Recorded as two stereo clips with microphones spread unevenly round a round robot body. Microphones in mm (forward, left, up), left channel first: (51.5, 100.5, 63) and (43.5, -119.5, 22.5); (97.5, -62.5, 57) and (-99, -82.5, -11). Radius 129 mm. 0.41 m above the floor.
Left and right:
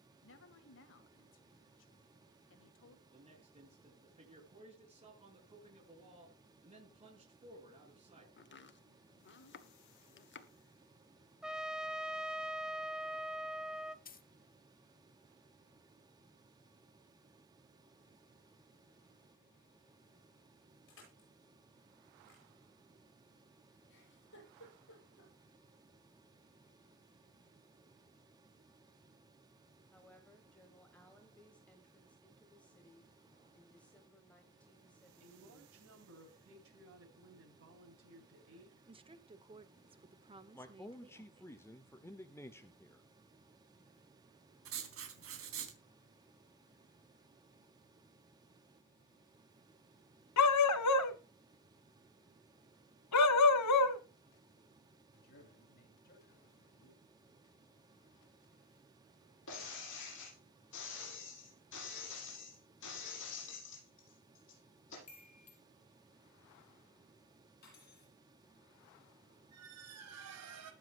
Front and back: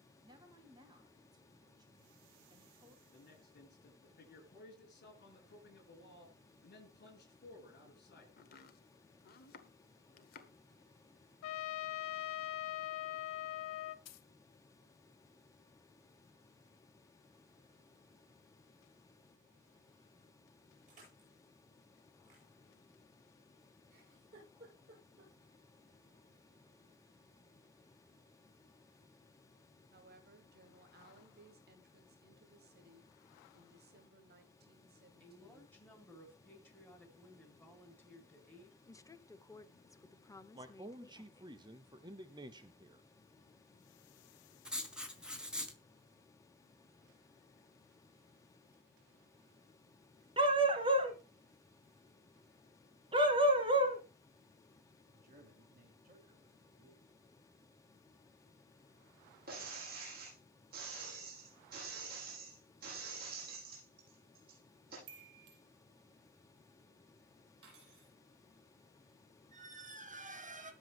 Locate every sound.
0.2 s a woman speaking: 125° left, 2 m
3.1 s a man speaking: 30° right, 7.5 m
8.4 s chopping: 60° left, 1.5 m
11.4 s a trumpet: 10° right, 1.1 m
14.1 s a dropped coin: 35° left, 1.4 m
20.9 s crushing: 130° left, 9.5 m
23.9 s a giggle: 135° left, 9 m
29.9 s a woman speaking: 175° left, 1.8 m
35.2 s a woman speaking: 80° right, 7.5 m
38.9 s a woman speaking: 85° right, 1.5 m
40.5 s a man speaking: 175° left, 1.0 m
44.6 s writing: 95° right, 3.5 m
50.4 s a dog barking: 115° left, 1.1 m
55.1 s a man speaking: 145° left, 5.5 m
59.5 s breaking glass: 135° left, 9.5 m
65.1 s a chime: 155° left, 4 m
67.6 s cutlery clinking: 140° left, 8.5 m
69.5 s a squeak: 120° right, 2.0 m